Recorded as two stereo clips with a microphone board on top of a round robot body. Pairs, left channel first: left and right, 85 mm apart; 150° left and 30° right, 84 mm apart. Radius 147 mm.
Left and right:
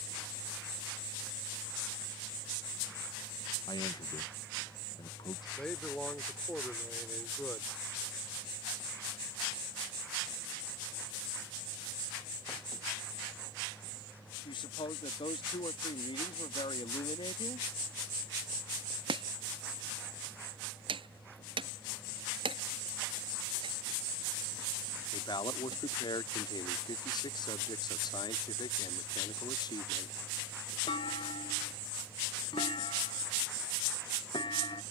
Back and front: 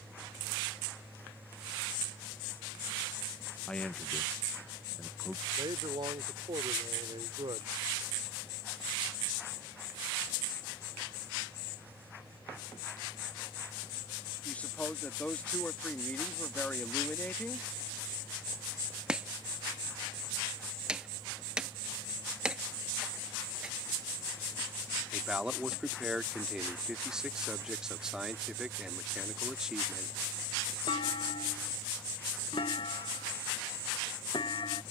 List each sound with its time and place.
3.7 s a man speaking: 75° left
5.6 s a man speaking: 10° left
14.4 s a man speaking: 75° left
19.1 s chopping: 110° right
25.1 s a man speaking: 55° left
30.9 s a clunk: 120° left